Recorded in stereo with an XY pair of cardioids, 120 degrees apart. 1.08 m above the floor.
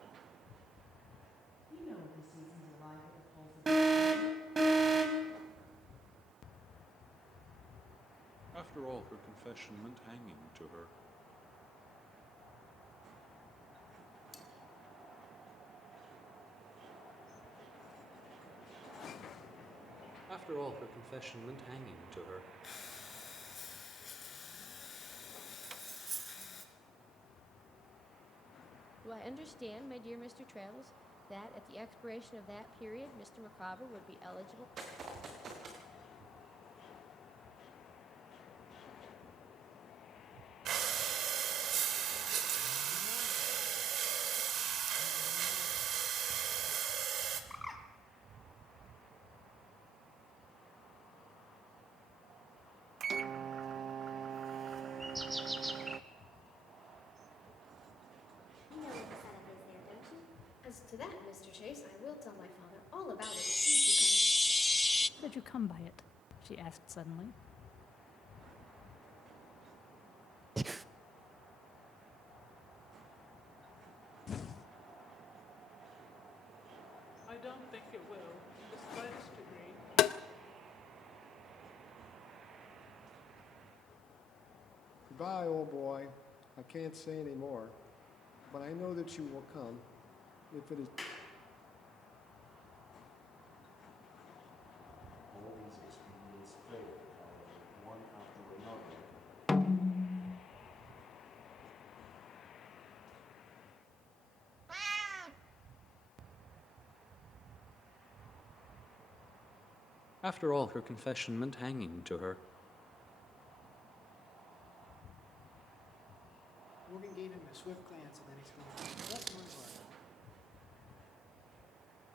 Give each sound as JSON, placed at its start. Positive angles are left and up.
{"t": 1.7, "sound": "a woman speaking", "azimuth_deg": 0, "distance_m": 8.5}
{"t": 3.7, "sound": "an alarm", "azimuth_deg": -30, "distance_m": 4.5}
{"t": 8.5, "sound": "a man speaking", "azimuth_deg": -10, "distance_m": 1.6}
{"t": 14.3, "sound": "cutlery clinking", "azimuth_deg": 10, "distance_m": 2.0}
{"t": 20.3, "sound": "a man speaking", "azimuth_deg": -20, "distance_m": 2.5}
{"t": 22.6, "sound": "breathing", "azimuth_deg": 35, "distance_m": 5.0}
{"t": 25.6, "sound": "cutlery clinking", "azimuth_deg": -35, "distance_m": 0.5}
{"t": 29.0, "sound": "a woman speaking", "azimuth_deg": -5, "distance_m": 1.4}
{"t": 34.8, "sound": "footsteps", "azimuth_deg": -50, "distance_m": 6.5}
{"t": 40.6, "sound": "breathing", "azimuth_deg": -65, "distance_m": 2.0}
{"t": 47.5, "sound": "a bird", "azimuth_deg": 5, "distance_m": 3.0}
{"t": 53.0, "sound": "a microwave", "azimuth_deg": -45, "distance_m": 0.6}
{"t": 55.0, "sound": "a bird", "azimuth_deg": -10, "distance_m": 1.9}
{"t": 58.7, "sound": "a woman speaking", "azimuth_deg": 50, "distance_m": 3.5}
{"t": 60.6, "sound": "a woman speaking", "azimuth_deg": 40, "distance_m": 5.5}
{"t": 63.2, "sound": "a chime", "azimuth_deg": 10, "distance_m": 0.5}
{"t": 65.2, "sound": "a woman speaking", "azimuth_deg": 45, "distance_m": 0.7}
{"t": 70.6, "sound": "breathing", "azimuth_deg": -20, "distance_m": 0.6}
{"t": 74.3, "sound": "an explosion", "azimuth_deg": 35, "distance_m": 0.7}
{"t": 77.3, "sound": "a woman speaking", "azimuth_deg": 25, "distance_m": 3.5}
{"t": 80.0, "sound": "tapping", "azimuth_deg": 65, "distance_m": 0.7}
{"t": 85.1, "sound": "a man speaking", "azimuth_deg": 40, "distance_m": 2.0}
{"t": 91.0, "sound": "a clap", "azimuth_deg": 0, "distance_m": 7.5}
{"t": 95.3, "sound": "a man speaking", "azimuth_deg": -10, "distance_m": 9.5}
{"t": 99.5, "sound": "a snare drum", "azimuth_deg": 15, "distance_m": 0.9}
{"t": 104.7, "sound": "a cat meowing", "azimuth_deg": -25, "distance_m": 0.7}
{"t": 110.2, "sound": "a man speaking", "azimuth_deg": 10, "distance_m": 1.0}
{"t": 116.9, "sound": "a man speaking", "azimuth_deg": 35, "distance_m": 3.0}
{"t": 118.8, "sound": "scissors", "azimuth_deg": -45, "distance_m": 1.6}